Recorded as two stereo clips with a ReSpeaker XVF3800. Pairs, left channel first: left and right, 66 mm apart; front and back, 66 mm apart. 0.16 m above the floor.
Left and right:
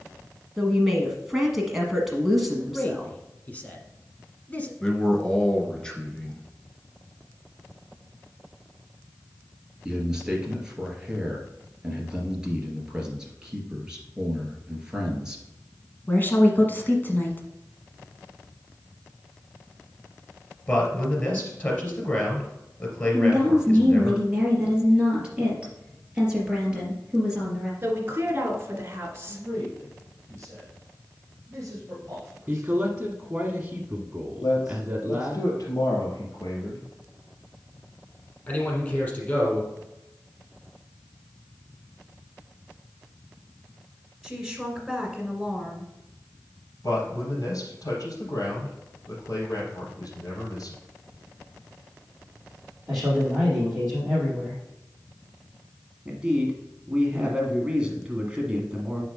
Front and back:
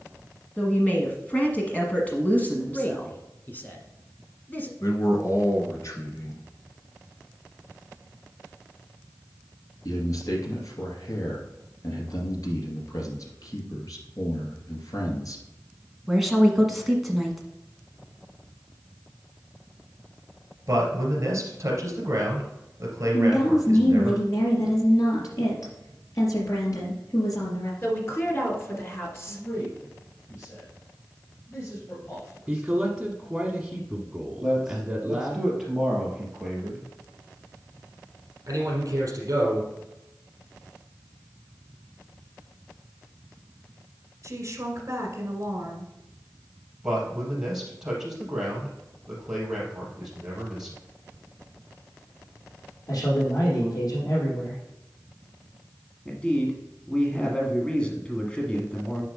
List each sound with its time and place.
0.6 s a woman speaking: 5° right, 1.2 m
2.6 s a man speaking: 40° left, 1.3 m
4.8 s a man speaking: 15° left, 2 m
9.8 s a man speaking: 10° right, 2 m
16.1 s a woman speaking: 90° left, 1.4 m
20.7 s a man speaking: 145° left, 3 m
23.1 s a woman speaking: 15° right, 3.5 m
27.8 s a woman speaking: 40° right, 2 m
29.3 s a man speaking: 45° right, 3.5 m
32.5 s a man speaking: 115° right, 1.1 m
34.4 s a man speaking: 100° left, 3 m
38.5 s a man speaking: 150° left, 3.5 m
44.2 s a woman speaking: 175° left, 1.5 m
46.8 s a man speaking: 100° left, 3.5 m
52.9 s a man speaking: 25° right, 4 m
56.0 s a man speaking: 45° right, 1.4 m